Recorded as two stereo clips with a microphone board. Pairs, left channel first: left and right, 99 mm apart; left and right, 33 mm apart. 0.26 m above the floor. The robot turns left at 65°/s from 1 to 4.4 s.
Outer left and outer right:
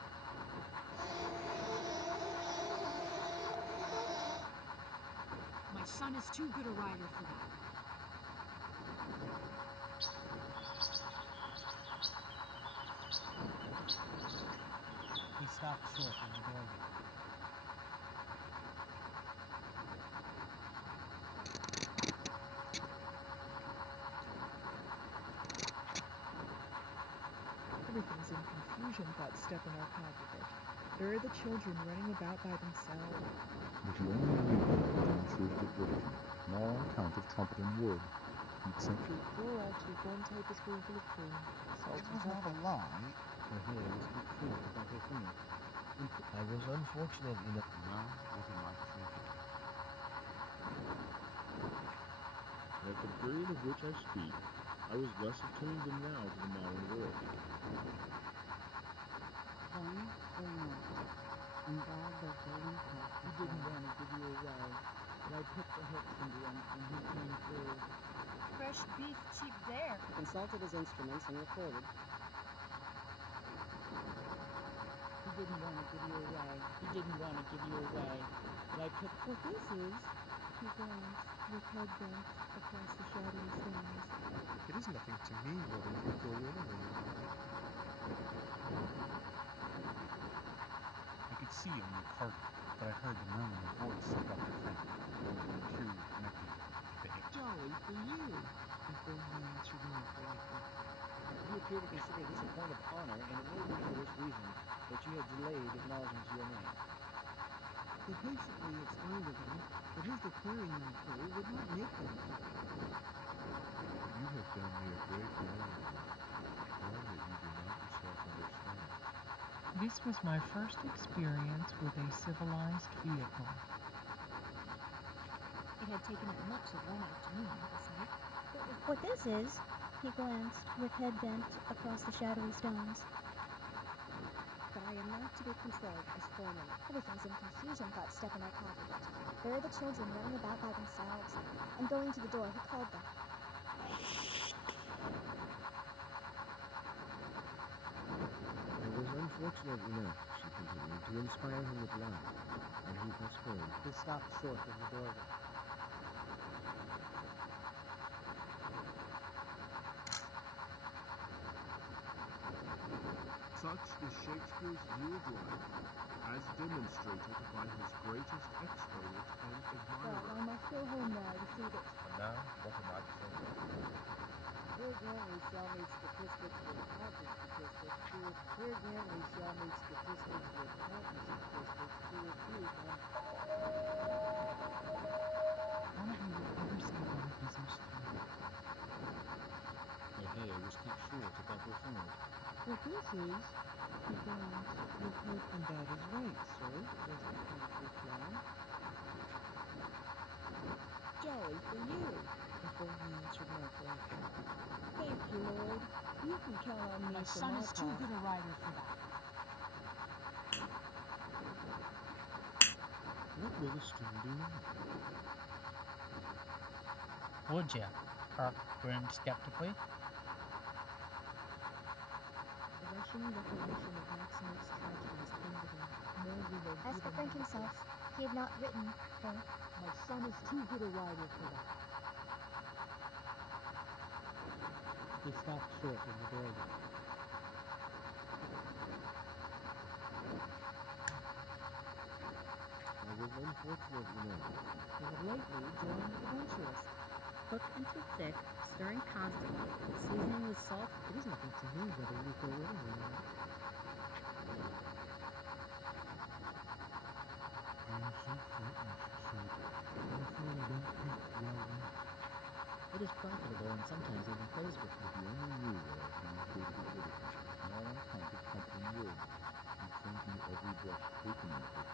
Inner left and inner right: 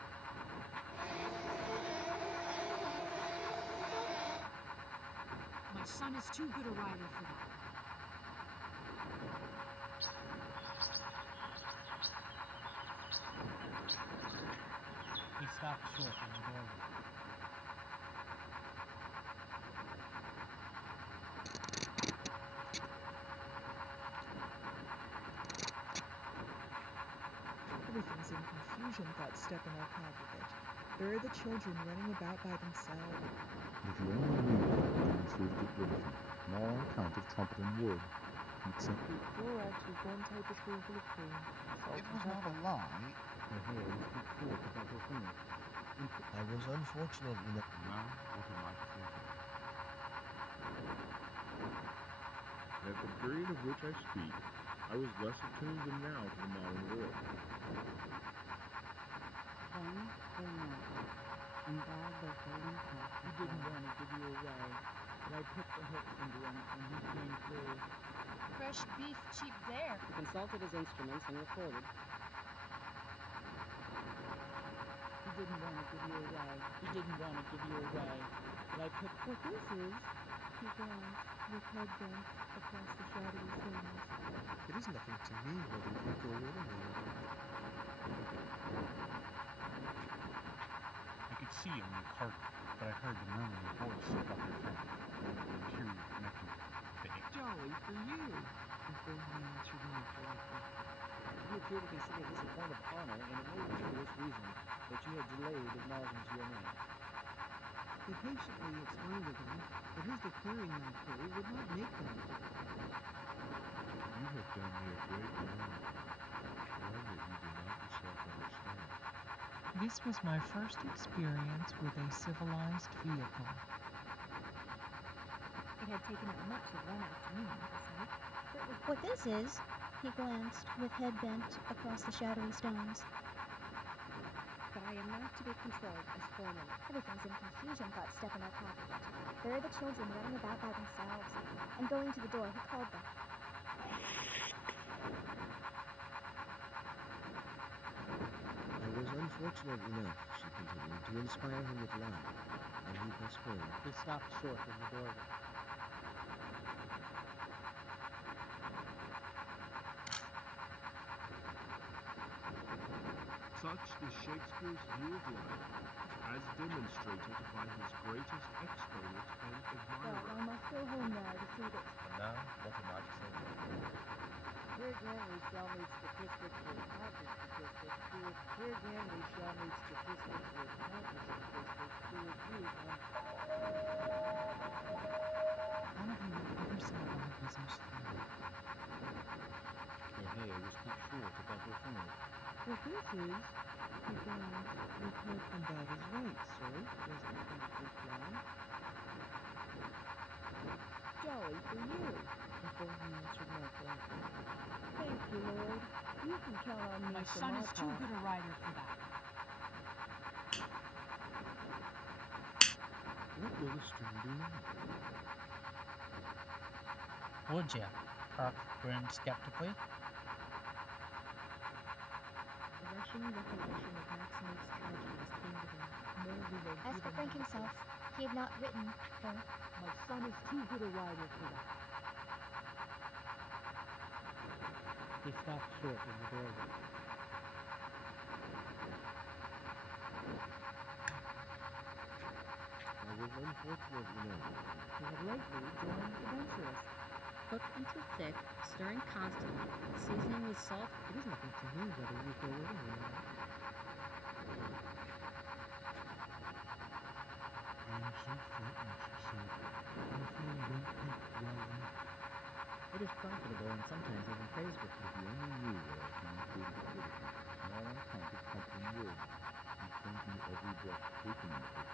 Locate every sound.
5.7 s a woman speaking: 5° left (ahead or behind)
10.0 s a bird: 85° right
15.4 s a man speaking: 45° right (ahead or behind)
21.4 s tape being pulled: centre (ahead or behind)
27.9 s a woman speaking: 10° right (ahead or behind)
33.8 s a man speaking: centre (ahead or behind)
39.1 s a woman speaking: 50° right (ahead or behind)
41.9 s a man speaking: 40° left (ahead or behind)
43.5 s a man speaking: 75° left (ahead or behind)
46.3 s a man speaking: 20° left (ahead or behind)
47.7 s a man speaking: 55° left (ahead or behind)
52.8 s a man speaking: 70° right (ahead or behind)
59.6 s a woman speaking: 45° left (ahead or behind)
63.2 s a woman speaking: 45° left (ahead or behind)
68.6 s a woman speaking: 25° left (ahead or behind)
70.1 s a man speaking: 40° right (ahead or behind)
75.2 s a woman speaking: 15° left (ahead or behind)
76.8 s a woman speaking: centre (ahead or behind)
79.3 s a woman speaking: 80° right
84.7 s a man speaking: 5° right (ahead or behind)
91.3 s a man speaking: 35° right (ahead or behind)
97.3 s a woman speaking: 60° right (ahead or behind)
101.5 s a man speaking: 5° right (ahead or behind)
108.1 s a man speaking: 30° right (ahead or behind)
114.0 s a man speaking: 25° left (ahead or behind)
119.7 s a woman speaking: 15° left (ahead or behind)
125.8 s a woman speaking: 70° left (ahead or behind)
128.9 s a woman speaking: 20° right (ahead or behind)
134.7 s a woman speaking: 40° left (ahead or behind)
136.9 s a woman speaking: 40° right (ahead or behind)
143.8 s a whoosh: 80° left
148.8 s a man speaking: 20° left (ahead or behind)
153.8 s a man speaking: 35° left (ahead or behind)
160.1 s a camera shutter: 35° left (ahead or behind)
163.6 s a man speaking: 35° left (ahead or behind)
170.0 s a woman speaking: 30° right (ahead or behind)
172.0 s a man speaking: 25° left (ahead or behind)
174.8 s a man speaking: 65° right (ahead or behind)
178.6 s a man speaking: 35° right (ahead or behind)
183.2 s an alarm: 25° right (ahead or behind)
186.0 s a woman speaking: 15° right (ahead or behind)
190.2 s a man speaking: 80° left
192.7 s a woman speaking: 55° left (ahead or behind)
195.5 s a woman speaking: 5° right (ahead or behind)
201.2 s a woman speaking: 80° left
207.1 s a woman speaking: 50° left (ahead or behind)
210.5 s a clap: 25° left (ahead or behind)
213.4 s a man speaking: 65° right (ahead or behind)
217.5 s a man speaking: 10° left (ahead or behind)
222.8 s a woman speaking: 45° left (ahead or behind)
226.8 s a woman speaking: 30° left (ahead or behind)
229.8 s a woman speaking: 50° left (ahead or behind)
235.2 s a man speaking: 50° left (ahead or behind)
241.1 s a crack: 50° right (ahead or behind)
243.0 s a man speaking: 75° right (ahead or behind)
245.0 s a woman speaking: 75° right (ahead or behind)
247.5 s a woman speaking: 20° right (ahead or behind)
251.1 s a man speaking: 40° left (ahead or behind)
257.9 s a man speaking: 25° right (ahead or behind)
262.9 s a man speaking: 60° left (ahead or behind)
265.0 s a man speaking: 75° left (ahead or behind)